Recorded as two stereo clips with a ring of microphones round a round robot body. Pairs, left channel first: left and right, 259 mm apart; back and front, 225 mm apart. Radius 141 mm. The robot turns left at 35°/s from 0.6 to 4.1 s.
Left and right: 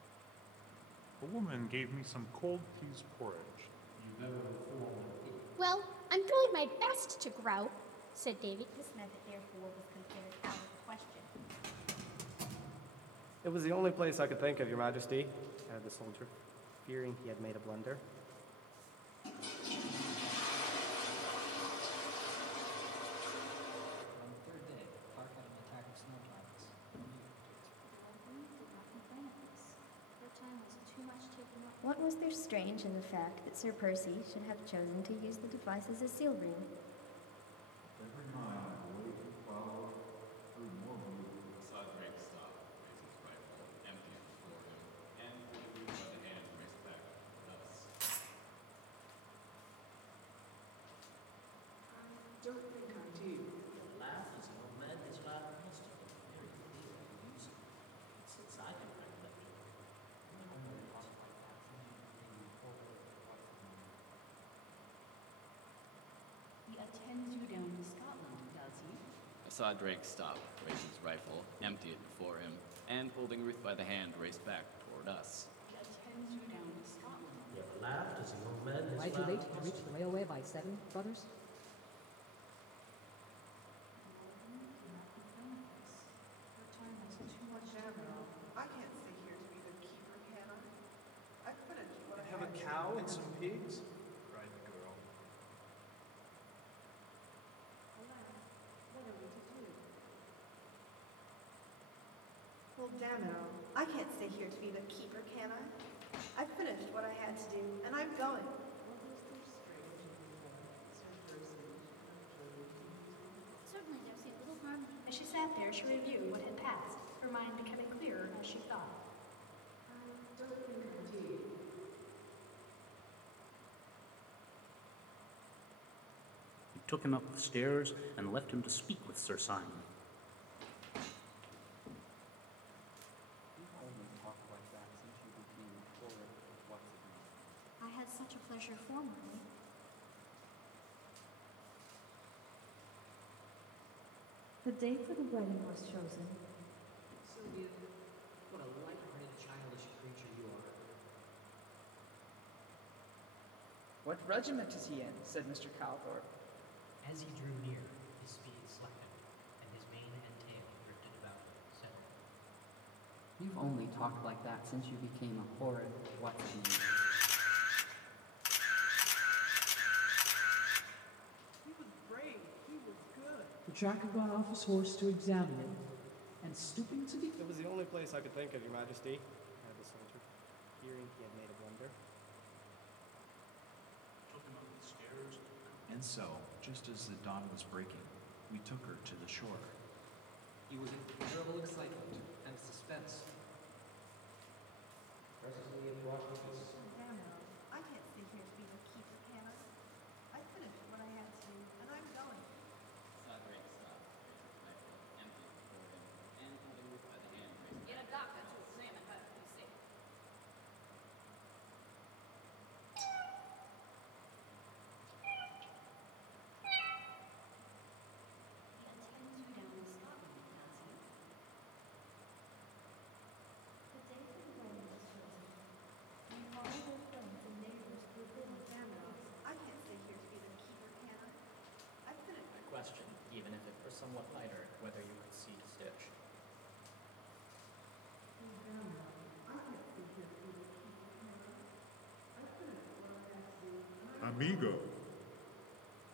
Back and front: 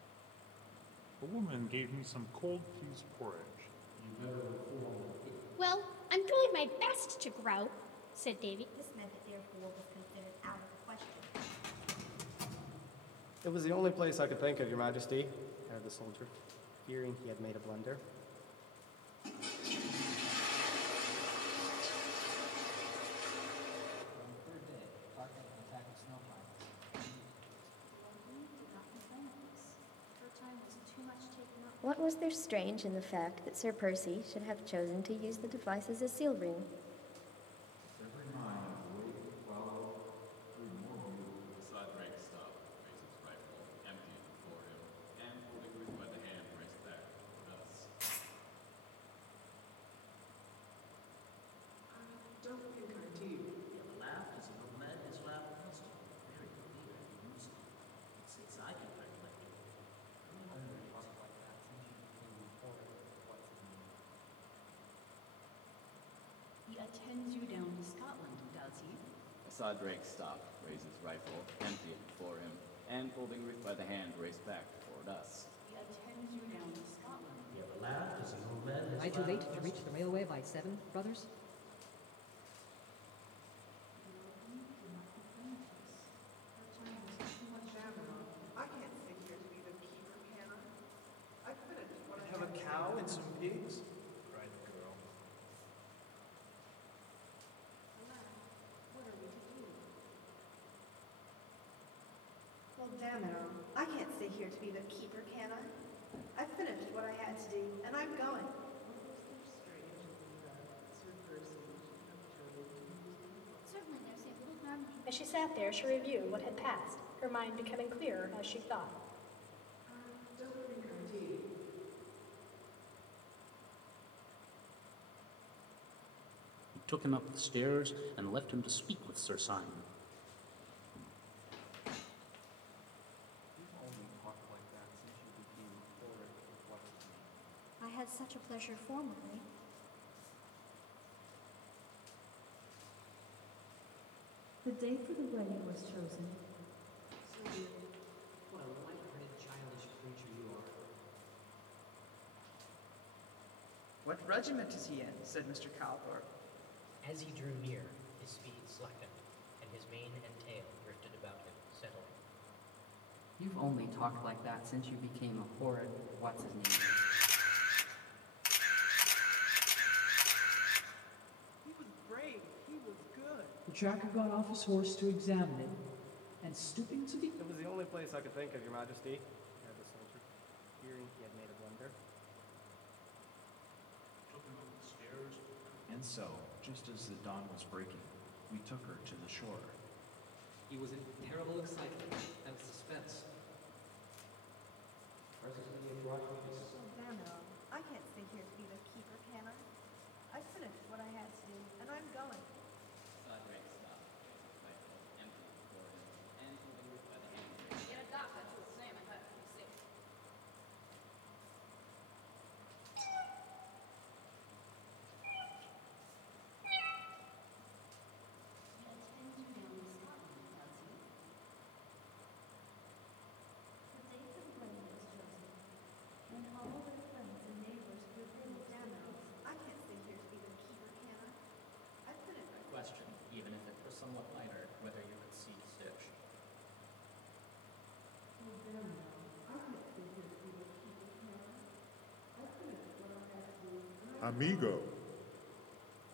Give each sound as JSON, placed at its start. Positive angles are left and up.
{"t": 1.2, "sound": "a man speaking", "azimuth_deg": 15, "distance_m": 0.5}
{"t": 4.0, "sound": "a man speaking", "azimuth_deg": -55, "distance_m": 5.5}
{"t": 5.6, "sound": "a woman speaking", "azimuth_deg": -155, "distance_m": 0.5}
{"t": 8.8, "sound": "a woman speaking", "azimuth_deg": 0, "distance_m": 1.2}
{"t": 11.5, "sound": "a zipper", "azimuth_deg": -145, "distance_m": 2.5}
{"t": 13.4, "sound": "a man speaking", "azimuth_deg": -160, "distance_m": 0.6}
{"t": 19.2, "sound": "a toilet flushing", "azimuth_deg": 165, "distance_m": 4.0}
{"t": 24.1, "sound": "a man speaking", "azimuth_deg": -75, "distance_m": 2.5}
{"t": 27.8, "sound": "a woman speaking", "azimuth_deg": -155, "distance_m": 4.0}
{"t": 31.8, "sound": "a woman speaking", "azimuth_deg": 90, "distance_m": 0.7}
{"t": 37.8, "sound": "a man speaking", "azimuth_deg": -155, "distance_m": 5.0}
{"t": 41.5, "sound": "a man speaking", "azimuth_deg": -150, "distance_m": 6.0}
{"t": 48.0, "sound": "a dropped coin", "azimuth_deg": -130, "distance_m": 1.8}
{"t": 51.9, "sound": "a woman speaking", "azimuth_deg": -90, "distance_m": 3.5}
{"t": 53.7, "sound": "a man speaking", "azimuth_deg": -130, "distance_m": 7.0}
{"t": 60.3, "sound": "a man speaking", "azimuth_deg": 140, "distance_m": 3.0}
{"t": 66.7, "sound": "a woman speaking", "azimuth_deg": 150, "distance_m": 1.9}
{"t": 69.5, "sound": "a man speaking", "azimuth_deg": -80, "distance_m": 0.7}
{"t": 75.6, "sound": "a woman speaking", "azimuth_deg": -80, "distance_m": 4.0}
{"t": 77.5, "sound": "a man speaking", "azimuth_deg": -45, "distance_m": 2.0}
{"t": 78.9, "sound": "a man speaking", "azimuth_deg": 165, "distance_m": 0.6}
{"t": 84.0, "sound": "a woman speaking", "azimuth_deg": -60, "distance_m": 6.5}
{"t": 87.5, "sound": "a woman speaking", "azimuth_deg": -100, "distance_m": 4.0}
{"t": 92.1, "sound": "a man speaking", "azimuth_deg": 180, "distance_m": 2.5}
{"t": 98.0, "sound": "a woman speaking", "azimuth_deg": -140, "distance_m": 3.0}
{"t": 102.8, "sound": "a woman speaking", "azimuth_deg": -120, "distance_m": 2.0}
{"t": 108.8, "sound": "a woman speaking", "azimuth_deg": -90, "distance_m": 6.5}
{"t": 113.7, "sound": "a woman speaking", "azimuth_deg": -130, "distance_m": 1.8}
{"t": 115.0, "sound": "a woman speaking", "azimuth_deg": 120, "distance_m": 3.0}
{"t": 119.9, "sound": "a woman speaking", "azimuth_deg": -85, "distance_m": 6.5}
{"t": 126.8, "sound": "a man speaking", "azimuth_deg": 20, "distance_m": 0.6}
{"t": 133.6, "sound": "a man speaking", "azimuth_deg": -165, "distance_m": 1.6}
{"t": 137.8, "sound": "a woman speaking", "azimuth_deg": 125, "distance_m": 1.4}
{"t": 144.7, "sound": "a woman speaking", "azimuth_deg": -60, "distance_m": 1.2}
{"t": 147.2, "sound": "a man speaking", "azimuth_deg": -70, "distance_m": 2.5}
{"t": 154.1, "sound": "a woman speaking", "azimuth_deg": -160, "distance_m": 1.1}
{"t": 157.0, "sound": "a man speaking", "azimuth_deg": 120, "distance_m": 3.0}
{"t": 163.4, "sound": "a man speaking", "azimuth_deg": 165, "distance_m": 1.3}
{"t": 166.6, "sound": "a camera shutter", "azimuth_deg": 130, "distance_m": 0.9}
{"t": 171.7, "sound": "a woman speaking", "azimuth_deg": 140, "distance_m": 1.2}
{"t": 173.7, "sound": "a woman speaking", "azimuth_deg": 165, "distance_m": 1.1}
{"t": 177.4, "sound": "a man speaking", "azimuth_deg": -75, "distance_m": 0.7}
{"t": 184.2, "sound": "a man speaking", "azimuth_deg": -95, "distance_m": 3.5}
{"t": 185.9, "sound": "a man speaking", "azimuth_deg": -85, "distance_m": 1.4}
{"t": 190.7, "sound": "a man speaking", "azimuth_deg": -125, "distance_m": 3.5}
{"t": 195.4, "sound": "a man speaking", "azimuth_deg": -140, "distance_m": 4.5}
{"t": 196.7, "sound": "a woman speaking", "azimuth_deg": 100, "distance_m": 1.9}
{"t": 203.1, "sound": "a man speaking", "azimuth_deg": -130, "distance_m": 7.0}
{"t": 207.8, "sound": "a woman speaking", "azimuth_deg": -110, "distance_m": 3.0}
{"t": 213.0, "sound": "a cat meowing", "azimuth_deg": -60, "distance_m": 1.2}
{"t": 218.8, "sound": "a woman speaking", "azimuth_deg": -65, "distance_m": 4.5}
{"t": 223.9, "sound": "a woman speaking", "azimuth_deg": -100, "distance_m": 6.5}
{"t": 228.5, "sound": "a woman speaking", "azimuth_deg": -65, "distance_m": 3.0}
{"t": 232.5, "sound": "a man speaking", "azimuth_deg": -40, "distance_m": 1.7}
{"t": 238.4, "sound": "a woman speaking", "azimuth_deg": -55, "distance_m": 5.5}
{"t": 244.2, "sound": "a man speaking", "azimuth_deg": 110, "distance_m": 0.7}